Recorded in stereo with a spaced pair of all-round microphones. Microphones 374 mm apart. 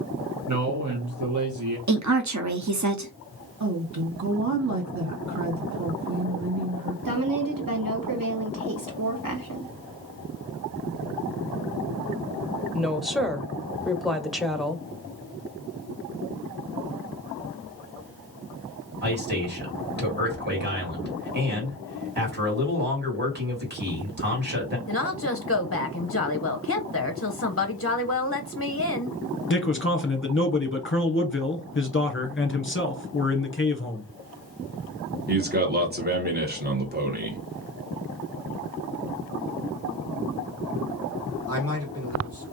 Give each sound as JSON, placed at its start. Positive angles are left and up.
{"t": 0.5, "sound": "a man speaking", "side_deg": -50, "distance_m": 1.0}
{"t": 1.9, "sound": "a woman speaking", "side_deg": -50, "distance_m": 0.7}
{"t": 3.6, "sound": "a woman speaking", "side_deg": -45, "distance_m": 2.0}
{"t": 7.0, "sound": "a woman speaking", "side_deg": -60, "distance_m": 1.8}
{"t": 12.7, "sound": "a woman speaking", "side_deg": 0, "distance_m": 0.7}
{"t": 19.0, "sound": "a man speaking", "side_deg": -25, "distance_m": 2.5}
{"t": 24.9, "sound": "a woman speaking", "side_deg": 35, "distance_m": 0.6}
{"t": 29.5, "sound": "a man speaking", "side_deg": 30, "distance_m": 1.2}
{"t": 35.3, "sound": "a man speaking", "side_deg": -25, "distance_m": 1.5}
{"t": 41.5, "sound": "a man speaking", "side_deg": -40, "distance_m": 1.9}